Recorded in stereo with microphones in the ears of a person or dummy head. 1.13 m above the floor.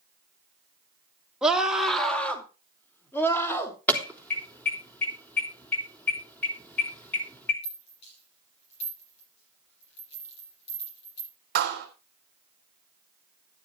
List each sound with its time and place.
1.4 s a scream: 10° right (ahead or behind), 1.9 m; by 3.8 s 15° left (ahead or behind), 3.5 m
3.9 s an alarm: 5° left (ahead or behind), 3 m
7.6 s a rattle: 60° left (ahead or behind), 6.5 m
11.6 s a clap: 45° right (ahead or behind), 2.5 m